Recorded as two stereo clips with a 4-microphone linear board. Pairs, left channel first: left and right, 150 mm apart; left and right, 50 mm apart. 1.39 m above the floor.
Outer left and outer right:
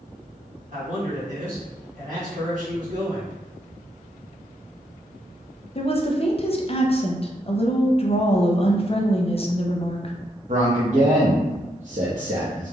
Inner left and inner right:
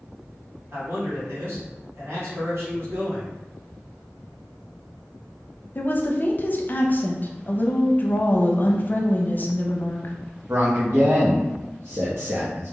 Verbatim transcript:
I wondered at this and asked her if she was going. There was the faintest accent, a little drawl of unfriendliness in the remark. "Drunk again," said Satins.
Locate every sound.
0.7 s a man speaking: 60° right (ahead or behind), 1.6 m
5.8 s a woman speaking: 40° left (ahead or behind), 0.6 m
10.5 s a man speaking: 55° right (ahead or behind), 0.7 m